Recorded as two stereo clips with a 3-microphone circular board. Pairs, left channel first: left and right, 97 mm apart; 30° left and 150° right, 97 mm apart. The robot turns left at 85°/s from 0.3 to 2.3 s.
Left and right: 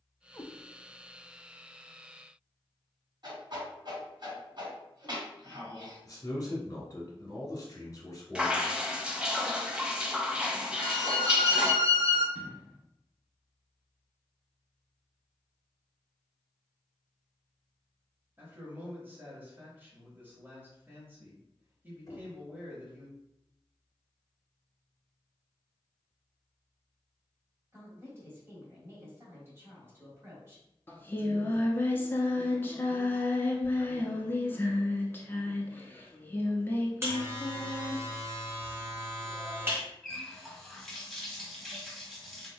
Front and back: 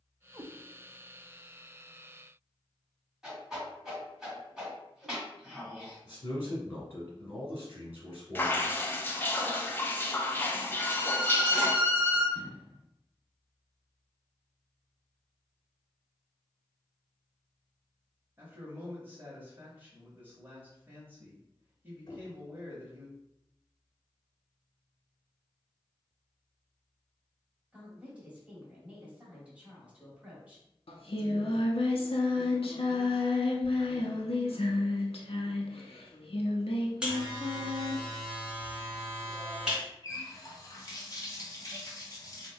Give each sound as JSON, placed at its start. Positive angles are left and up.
{"t": 0.3, "sound": "a cat meowing", "azimuth_deg": 160, "distance_m": 0.6}
{"t": 3.2, "sound": "a whoosh", "azimuth_deg": -65, "distance_m": 1.8}
{"t": 6.0, "sound": "a man speaking", "azimuth_deg": 70, "distance_m": 1.4}
{"t": 8.3, "sound": "dripping", "azimuth_deg": -20, "distance_m": 0.5}
{"t": 10.8, "sound": "a violin", "azimuth_deg": -45, "distance_m": 1.7}
{"t": 12.3, "sound": "an explosion", "azimuth_deg": -155, "distance_m": 1.7}
{"t": 18.4, "sound": "a man speaking", "azimuth_deg": -125, "distance_m": 1.0}
{"t": 22.1, "sound": "knocking", "azimuth_deg": 50, "distance_m": 1.1}
{"t": 27.7, "sound": "a woman speaking", "azimuth_deg": -95, "distance_m": 1.5}
{"t": 30.9, "sound": "singing", "azimuth_deg": 25, "distance_m": 0.6}
{"t": 37.0, "sound": "a buzzer", "azimuth_deg": -80, "distance_m": 1.3}
{"t": 40.0, "sound": "a running tap", "azimuth_deg": 0, "distance_m": 0.9}